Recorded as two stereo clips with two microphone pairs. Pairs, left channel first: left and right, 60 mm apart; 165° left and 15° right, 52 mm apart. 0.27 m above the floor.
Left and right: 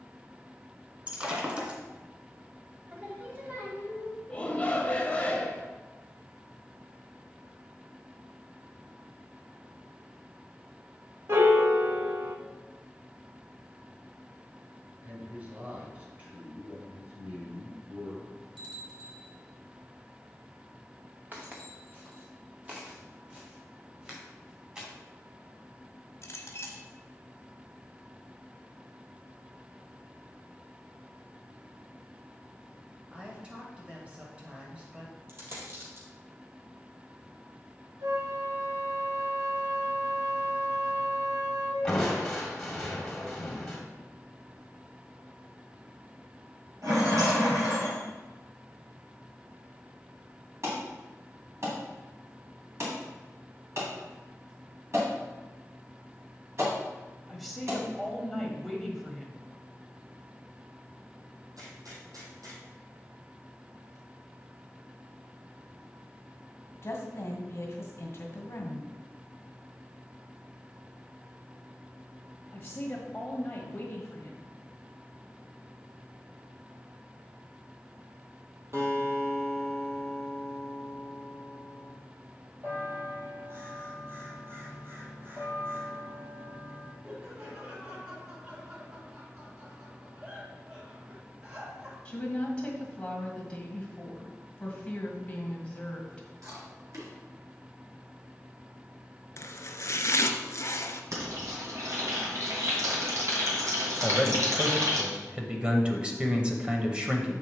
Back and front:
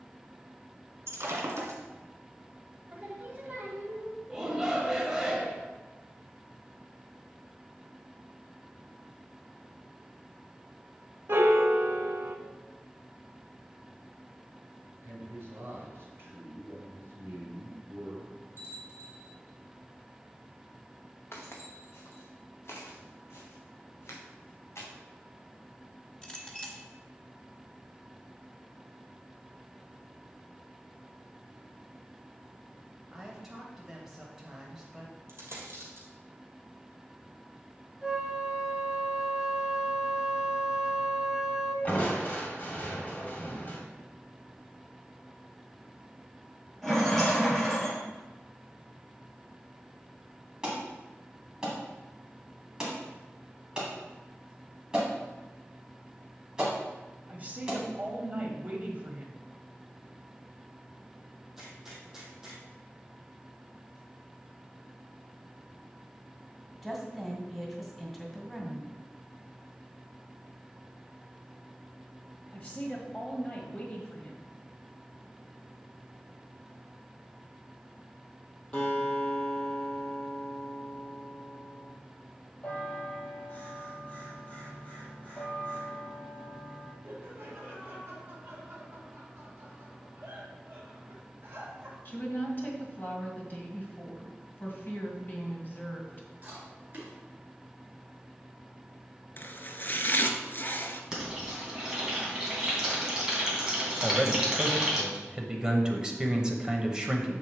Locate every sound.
1.1 s breaking glass: 25° right, 1.9 m
2.9 s singing: 50° right, 1.3 m
4.3 s a shout: 60° left, 1.0 m
11.3 s a piano: 50° right, 0.7 m
15.0 s a man speaking: 35° right, 2 m
18.6 s a bell: 165° right, 2.5 m
21.3 s footsteps: 150° right, 1.7 m; by 24.9 s 165° right, 4 m
26.2 s a clink: 90° left, 1.3 m
33.1 s a woman speaking: 85° right, 1.2 m
35.3 s a dropped coin: 50° right, 3 m
38.0 s a flute: 90° right, 1.0 m
41.9 s crushing: 175° left, 1.8 m
46.8 s a rattle: 110° right, 3 m
50.6 s an alarm: 85° right, 3 m
57.3 s a woman speaking: 5° right, 1.3 m
61.6 s a gunshot: 95° right, 2.5 m
66.8 s a woman speaking: 80° left, 1.9 m
72.5 s a woman speaking: 125° left, 1.0 m
78.7 s a guitar: 130° right, 3 m
82.6 s a bell: 135° right, 1.8 m
87.0 s laughter: 55° right, 2 m
92.0 s a woman speaking: 150° left, 1.9 m
96.4 s chewing: 70° right, 3.5 m
99.4 s chopping: 120° left, 0.6 m
101.1 s frying: 90° right, 2 m
104.0 s a man speaking: 55° right, 0.9 m